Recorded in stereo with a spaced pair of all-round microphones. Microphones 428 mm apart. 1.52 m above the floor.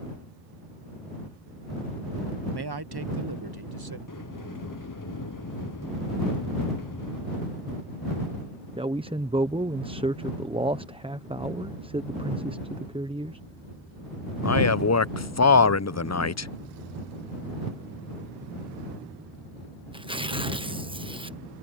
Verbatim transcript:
May I take the liberty to sit? Shall we send Bobo in search of the lost half hour? Said the princess to the courtiers. I have worked far into the night.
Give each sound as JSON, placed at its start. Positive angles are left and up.
{"t": 2.5, "sound": "a man speaking", "side_deg": -60}
{"t": 4.1, "sound": "a sliding door", "side_deg": 45}
{"t": 8.8, "sound": "a man speaking", "side_deg": -10}
{"t": 14.4, "sound": "a man speaking", "side_deg": 35}
{"t": 19.9, "sound": "tearing paper", "side_deg": -10}